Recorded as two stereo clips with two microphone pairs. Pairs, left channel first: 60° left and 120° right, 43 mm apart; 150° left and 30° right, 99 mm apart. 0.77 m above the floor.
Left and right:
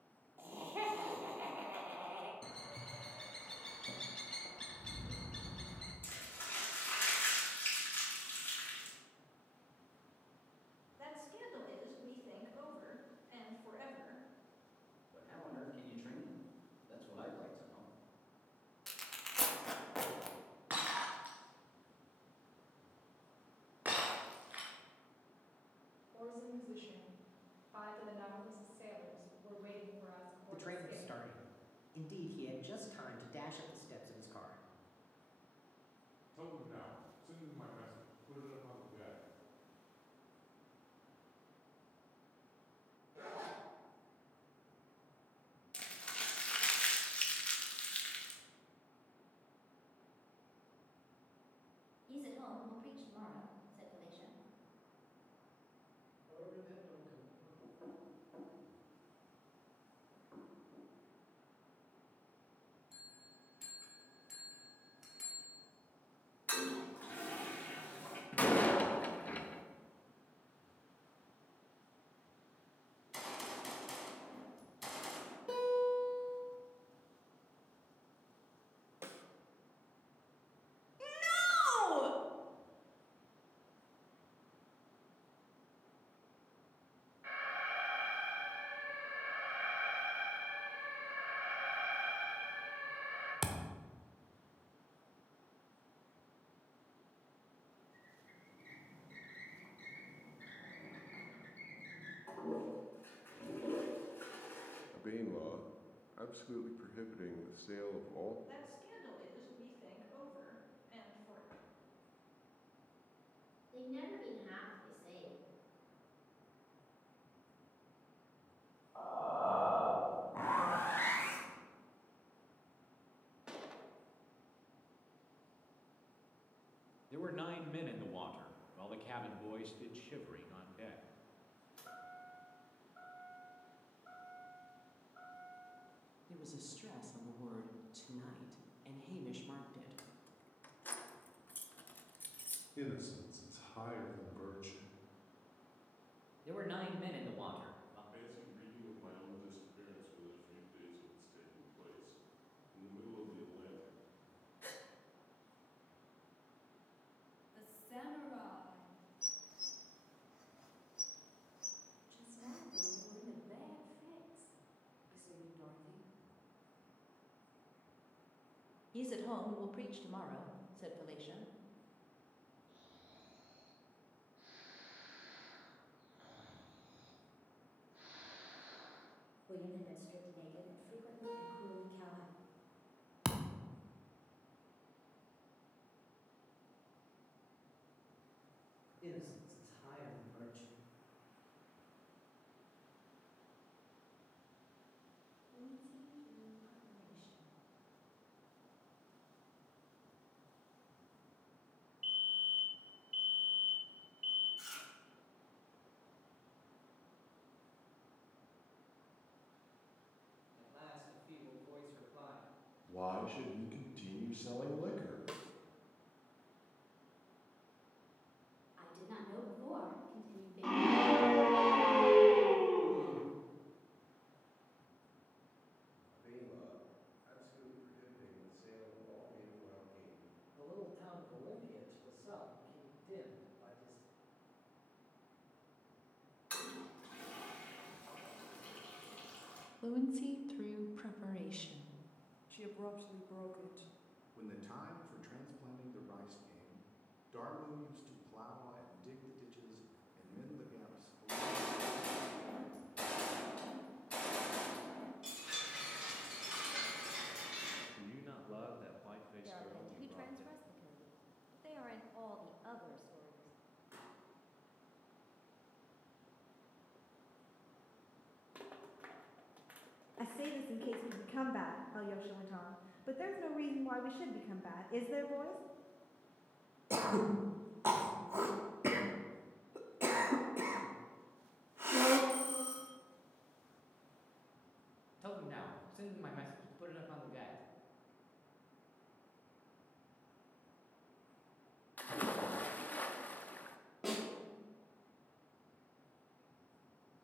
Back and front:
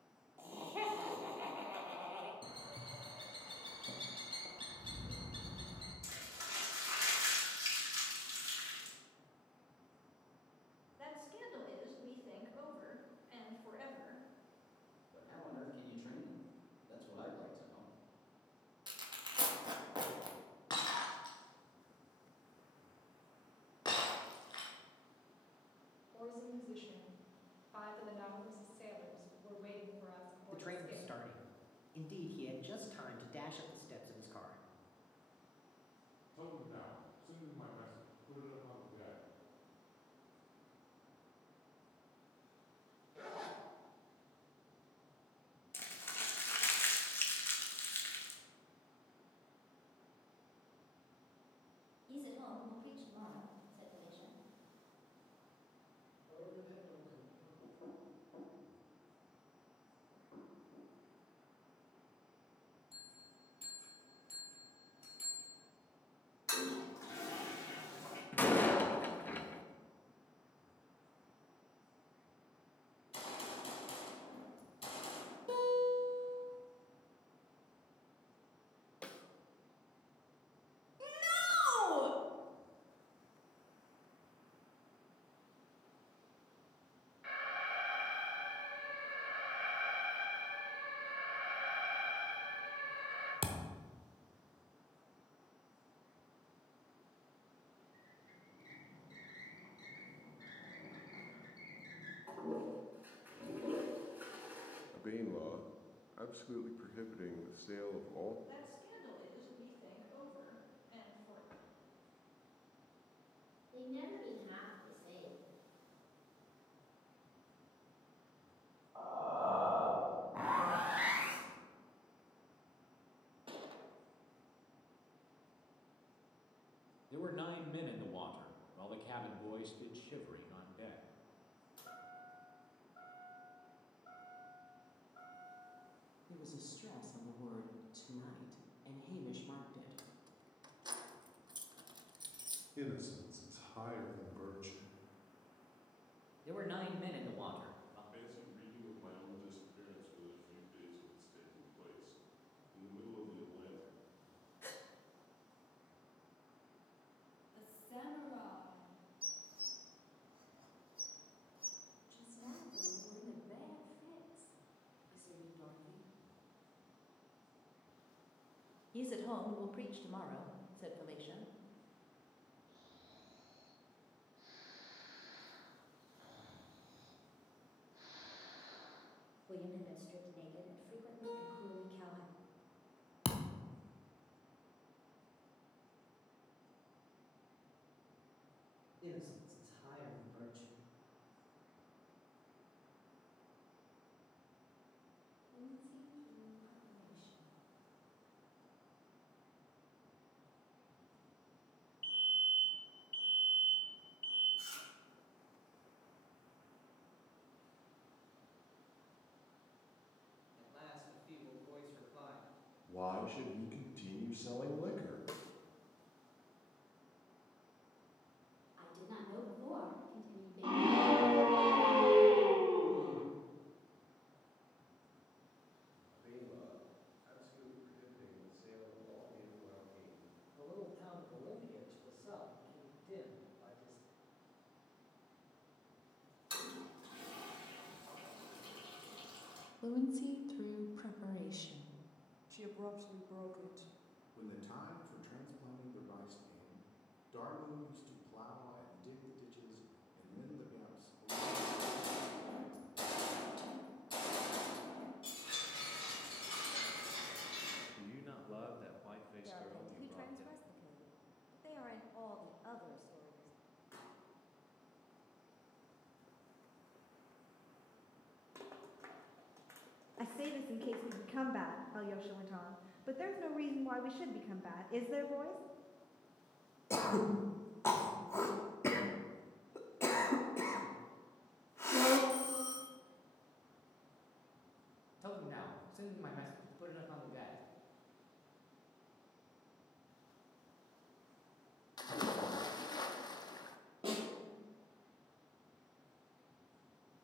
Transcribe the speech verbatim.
That scandal is, we think over and forever. But how on earth can you train them? That's what I'd like to know. Oars in position. Five of the Nautilus' sailors were waiting for us. The train was starting. Indeed, he had just time to dash up the steps of his car. Tell them now. Send them my message. Put it up on the bed. He's at home. We'll preach tomorrow, said Felicia. Over there, Bayne law, absolutely prohibiting the sale of all... That scandal is, we think, over and forever. They've never been half the same. There were nine men in the water, while the cabin boy stood shivering on deck. There was a stress on the word tonight, and Hamish marked it. Innocence is higher than virtue. There were nine men in the water. As a reading of my own disappearance within a few days of its taking place, in the middle of the Atlantic. The samurai. Just now, though, we're in a bad fix, asserted Dorothy. He's at home and will preach tomorrow, said Felicia. William had been stripped naked and frequently and cruelly cowhide. Innocence is higher than virtue. Voice replied, "Why should we continue selling liquor?" I did not know before, continued Bayne. Bayne, absolutely prohibiting the sale of all native wild game. The little town of Olympia to the south became dim by this. Fluency through preparation. She abruptly broke it. When the time for transplanting the rice came, Darwin used to plow and dig the ditches and mend the gaps. Do you not love that white-faced girl you brought in? They are in all the other stories. I say this in case we become bad, Alyosha went on. But there's no reason why we should become bad, is there, boys? Tell them now. Send them my message. Put it up on the bed.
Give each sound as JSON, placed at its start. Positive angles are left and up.
{"t": 0.4, "sound": "laughter", "azimuth_deg": -100, "distance_m": 1.6}
{"t": 2.4, "sound": "a bird", "azimuth_deg": -15, "distance_m": 1.3}
{"t": 6.0, "sound": "crumpling", "azimuth_deg": 25, "distance_m": 3.0}
{"t": 11.0, "sound": "a woman speaking", "azimuth_deg": -110, "distance_m": 2.0}
{"t": 15.1, "sound": "a man speaking", "azimuth_deg": 120, "distance_m": 3.0}
{"t": 18.9, "sound": "tearing paper", "azimuth_deg": -25, "distance_m": 1.1}
{"t": 20.7, "sound": "breaking glass", "azimuth_deg": -170, "distance_m": 2.5}
{"t": 26.1, "sound": "a woman speaking", "azimuth_deg": -125, "distance_m": 3.0}
{"t": 30.5, "sound": "a man speaking", "azimuth_deg": 80, "distance_m": 1.2}
{"t": 36.3, "sound": "a man speaking", "azimuth_deg": 155, "distance_m": 1.7}
{"t": 43.1, "sound": "a zipper", "azimuth_deg": -115, "distance_m": 1.5}
{"t": 45.7, "sound": "crumpling", "azimuth_deg": 100, "distance_m": 1.1}
{"t": 52.1, "sound": "a woman speaking", "azimuth_deg": -65, "distance_m": 3.5}
{"t": 56.3, "sound": "a man speaking", "azimuth_deg": 175, "distance_m": 3.0}
{"t": 57.6, "sound": "knocking", "azimuth_deg": 160, "distance_m": 1.9}
{"t": 62.9, "sound": "a bell", "azimuth_deg": -45, "distance_m": 2.0}
{"t": 66.5, "sound": "a toilet flushing", "azimuth_deg": 95, "distance_m": 1.9}
{"t": 68.3, "sound": "a door slam", "azimuth_deg": 90, "distance_m": 0.6}
{"t": 73.1, "sound": "a gunshot", "azimuth_deg": 150, "distance_m": 1.5}
{"t": 75.5, "sound": "a guitar", "azimuth_deg": -60, "distance_m": 2.5}
{"t": 79.0, "sound": "a snare drum", "azimuth_deg": -135, "distance_m": 0.6}
{"t": 81.0, "sound": "a shout", "azimuth_deg": -10, "distance_m": 1.2}
{"t": 87.2, "sound": "an alarm", "azimuth_deg": -115, "distance_m": 4.0}
{"t": 93.4, "sound": "a thud", "azimuth_deg": -45, "distance_m": 0.7}
{"t": 97.9, "sound": "a squeak", "azimuth_deg": 105, "distance_m": 1.6}
{"t": 102.3, "sound": "a toilet flushing", "azimuth_deg": 40, "distance_m": 1.2}
{"t": 104.9, "sound": "a man speaking", "azimuth_deg": 85, "distance_m": 0.6}
{"t": 108.5, "sound": "a woman speaking", "azimuth_deg": 125, "distance_m": 1.8}
{"t": 111.5, "sound": "a drawer", "azimuth_deg": 75, "distance_m": 1.4}
{"t": 113.7, "sound": "a woman speaking", "azimuth_deg": -50, "distance_m": 2.5}
{"t": 119.0, "sound": "breathing", "azimuth_deg": 25, "distance_m": 2.0}
{"t": 120.3, "sound": "a zipper", "azimuth_deg": 45, "distance_m": 1.1}
{"t": 123.5, "sound": "a gunshot", "azimuth_deg": -55, "distance_m": 0.7}
{"t": 127.1, "sound": "a man speaking", "azimuth_deg": 120, "distance_m": 0.9}
{"t": 131.8, "sound": "a chime", "azimuth_deg": 120, "distance_m": 2.0}
{"t": 136.3, "sound": "a woman speaking", "azimuth_deg": 150, "distance_m": 1.0}
{"t": 140.0, "sound": "keys jangling", "azimuth_deg": 10, "distance_m": 0.5}
{"t": 142.8, "sound": "a man speaking", "azimuth_deg": 35, "distance_m": 1.4}
{"t": 146.4, "sound": "a man speaking", "azimuth_deg": -95, "distance_m": 1.3}
{"t": 148.1, "sound": "a man speaking", "azimuth_deg": -115, "distance_m": 4.0}
{"t": 154.6, "sound": "a gasp", "azimuth_deg": 85, "distance_m": 0.8}
{"t": 157.5, "sound": "a woman speaking", "azimuth_deg": 140, "distance_m": 2.0}
{"t": 159.2, "sound": "dishes clattering", "azimuth_deg": -55, "distance_m": 0.9}
{"t": 162.1, "sound": "a woman speaking", "azimuth_deg": -150, "distance_m": 1.8}
{"t": 168.9, "sound": "a woman speaking", "azimuth_deg": 95, "distance_m": 1.1}
{"t": 172.7, "sound": "snoring", "azimuth_deg": -80, "distance_m": 1.9}
{"t": 179.5, "sound": "a woman speaking", "azimuth_deg": 70, "distance_m": 2.5}
{"t": 181.2, "sound": "a guitar", "azimuth_deg": -140, "distance_m": 2.5}
{"t": 183.2, "sound": "a thud", "azimuth_deg": 165, "distance_m": 0.6}
{"t": 189.0, "sound": "a man speaking", "azimuth_deg": 0, "distance_m": 2.5}
{"t": 195.5, "sound": "a woman speaking", "azimuth_deg": 115, "distance_m": 2.0}
{"t": 202.0, "sound": "a fire alarm", "azimuth_deg": -170, "distance_m": 1.5}
{"t": 204.6, "sound": "chewing", "azimuth_deg": -45, "distance_m": 3.0}
{"t": 210.6, "sound": "a man speaking", "azimuth_deg": -115, "distance_m": 2.5}
{"t": 212.9, "sound": "a man speaking", "azimuth_deg": 95, "distance_m": 1.0}
{"t": 215.3, "sound": "a snare drum", "azimuth_deg": 180, "distance_m": 0.6}
{"t": 218.8, "sound": "a woman speaking", "azimuth_deg": -80, "distance_m": 2.5}
{"t": 220.6, "sound": "a scream", "azimuth_deg": -25, "distance_m": 1.5}
{"t": 226.1, "sound": "a man speaking", "azimuth_deg": 35, "distance_m": 3.5}
{"t": 230.6, "sound": "a man speaking", "azimuth_deg": -130, "distance_m": 4.0}
{"t": 236.5, "sound": "a toilet flushing", "azimuth_deg": 0, "distance_m": 1.8}
{"t": 239.8, "sound": "a woman speaking", "azimuth_deg": 120, "distance_m": 0.8}
{"t": 242.5, "sound": "a woman speaking", "azimuth_deg": 25, "distance_m": 0.8}
{"t": 244.3, "sound": "a man speaking", "azimuth_deg": 170, "distance_m": 1.7}
{"t": 251.3, "sound": "a gunshot", "azimuth_deg": 120, "distance_m": 3.0}
{"t": 255.2, "sound": "a chime", "azimuth_deg": 160, "distance_m": 3.5}
{"t": 258.0, "sound": "a man speaking", "azimuth_deg": -120, "distance_m": 0.7}
{"t": 259.4, "sound": "a woman speaking", "azimuth_deg": -165, "distance_m": 0.7}
{"t": 263.9, "sound": "a pop", "azimuth_deg": -145, "distance_m": 2.0}
{"t": 268.6, "sound": "a rattle", "azimuth_deg": -85, "distance_m": 0.8}
{"t": 270.2, "sound": "a woman speaking", "azimuth_deg": 45, "distance_m": 0.5}
{"t": 276.9, "sound": "throat clearing", "azimuth_deg": -150, "distance_m": 0.9}
{"t": 282.3, "sound": "a bell", "azimuth_deg": 50, "distance_m": 3.0}
{"t": 285.2, "sound": "a man speaking", "azimuth_deg": 110, "distance_m": 1.2}
{"t": 292.0, "sound": "a splash", "azimuth_deg": 105, "distance_m": 0.5}
{"t": 294.0, "sound": "a snare drum", "azimuth_deg": -40, "distance_m": 2.0}